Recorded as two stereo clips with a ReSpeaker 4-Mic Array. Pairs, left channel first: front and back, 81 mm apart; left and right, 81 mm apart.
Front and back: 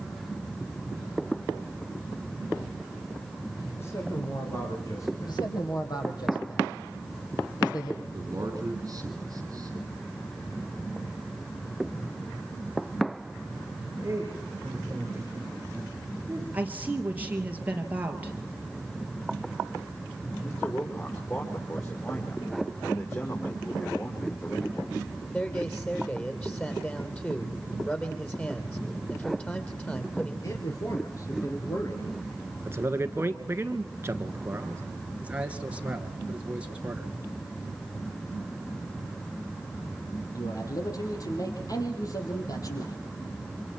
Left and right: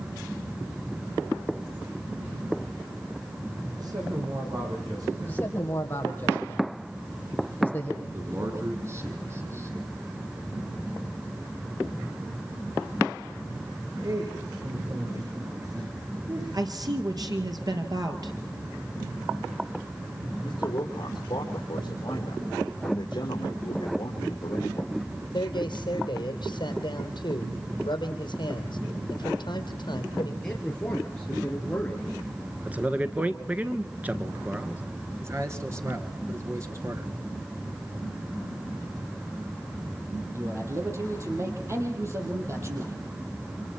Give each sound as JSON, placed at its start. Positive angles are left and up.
{"t": 3.8, "sound": "a man speaking", "azimuth_deg": -55, "distance_m": 6.0}
{"t": 5.3, "sound": "a man speaking", "azimuth_deg": 25, "distance_m": 5.5}
{"t": 8.1, "sound": "a man speaking", "azimuth_deg": -140, "distance_m": 5.0}
{"t": 14.0, "sound": "a man speaking", "azimuth_deg": -130, "distance_m": 10.0}
{"t": 16.5, "sound": "a woman speaking", "azimuth_deg": -115, "distance_m": 3.0}
{"t": 20.4, "sound": "a man speaking", "azimuth_deg": 65, "distance_m": 4.0}
{"t": 25.3, "sound": "a man speaking", "azimuth_deg": 70, "distance_m": 3.5}
{"t": 30.4, "sound": "a man speaking", "azimuth_deg": 15, "distance_m": 2.5}
{"t": 32.6, "sound": "a man speaking", "azimuth_deg": -150, "distance_m": 1.3}
{"t": 35.2, "sound": "a man speaking", "azimuth_deg": -115, "distance_m": 2.0}
{"t": 40.3, "sound": "a man speaking", "azimuth_deg": -40, "distance_m": 4.0}